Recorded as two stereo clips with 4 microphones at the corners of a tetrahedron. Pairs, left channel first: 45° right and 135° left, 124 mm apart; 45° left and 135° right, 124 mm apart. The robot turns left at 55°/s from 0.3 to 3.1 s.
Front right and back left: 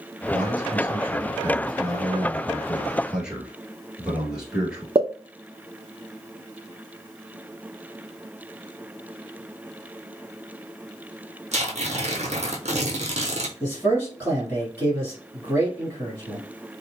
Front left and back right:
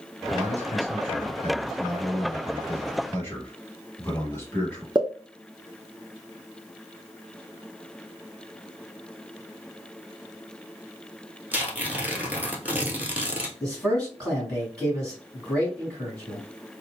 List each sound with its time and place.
0.3 s a man speaking: 140° right, 1.1 m; by 4.8 s 65° left, 1.1 m
5.0 s a pop: 170° left, 0.6 m
11.5 s tearing paper: 150° left, 0.7 m
13.6 s a man speaking: 110° left, 1.7 m